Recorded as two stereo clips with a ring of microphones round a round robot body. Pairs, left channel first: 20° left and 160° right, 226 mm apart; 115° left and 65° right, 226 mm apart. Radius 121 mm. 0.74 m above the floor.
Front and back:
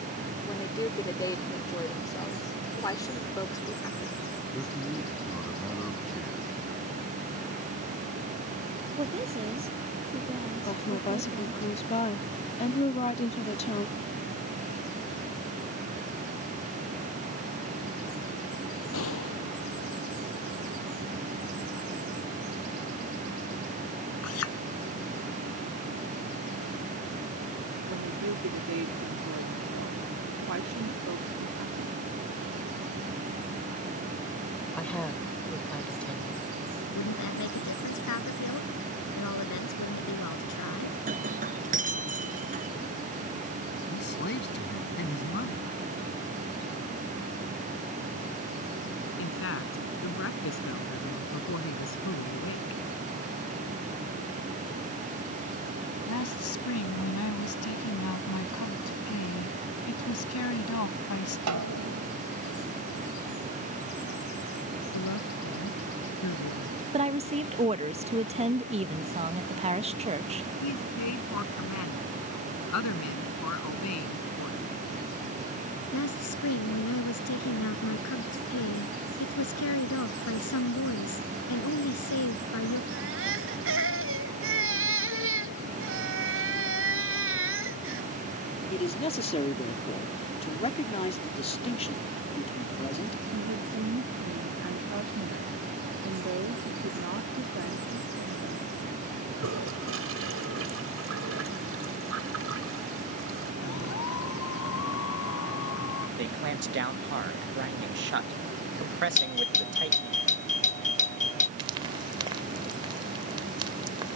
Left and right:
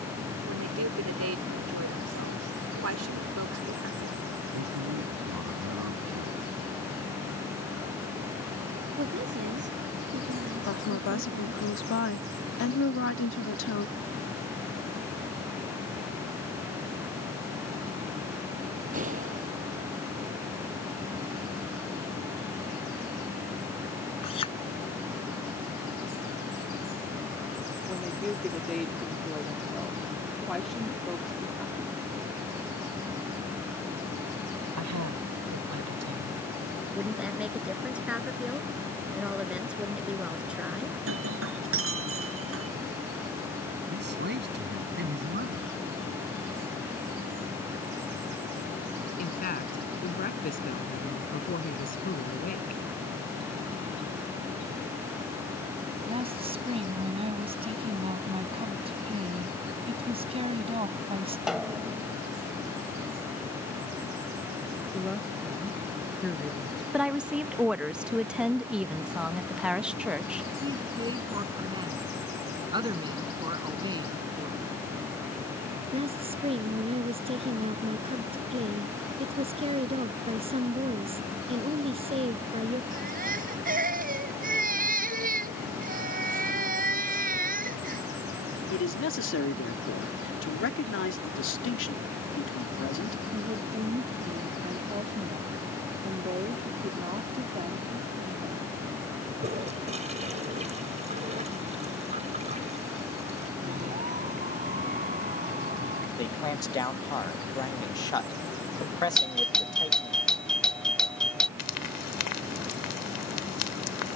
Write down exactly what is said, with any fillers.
when they give you the date and the drawings. Why shouldn't the bugs look at that? Well, this is because... But no bicycle close by, and he'll ride into the town. When they give you the date and the drawings, why shouldn't the bugs look at that? I have, replied D'Artagnan. Wouldn't that make a difference, Copperfield? At all events, wouldn't it be well to try? These slaves to him win his money. In fact, the breakfast bell had rung before he was fully awake. Last spring, when I was taking out my coat to play, it was carried off by storm. What coat? queried Watson. But I received orders to attend evensong at the parish church. He paid for commandment. Other men's court obeyed his orders. Last spring, when I was taking out my coat to play, it was carried off by some boys, and only saved by your... It is necessary, therefore, to recognize the distinction between present. He had seen the king and Ferdinand, and though he could not defend his kingdom, they clamped down hard, grinding shut, compressing with the tightening.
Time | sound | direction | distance
0.5 | a woman speaking | 50° right | ?
4.5 | a man speaking | 65° right | ?
9.0 | a woman speaking | 95° right | ?
10.7 | a woman speaking | 85° left | ?
18.9 | a gunshot | 10° right | ?
24.2 | a clink | 45° left | ?
27.9 | a woman speaking | 160° right | ?
34.7 | a woman speaking | 65° right | ?
37.0 | a woman speaking | 20° left | ?
41.1 | breaking glass | 100° right | ?
43.9 | a man speaking | 25° right | ?
49.2 | a woman speaking | 55° left | ?
56.1 | a woman speaking | straight ahead | ?
61.5 | a snare drum | 155° right | ?
64.9 | a woman speaking | 25° left | ?
66.9 | a woman speaking | 150° right | ?
70.6 | a man speaking | 5° left | ?
75.9 | a woman speaking | straight ahead | ?
82.9 | a baby crying | 125° right | ?
88.7 | a man speaking | 85° left | ?
93.3 | a woman speaking | 130° right | ?
99.4 | a toilet flushing | 130° right | ?
103.6 | a clap | 10° right | ?
106.2 | a man speaking | straight behind | ?
109.2 | a doorbell | 30° left | ?
111.6 | frying | 130° left | ?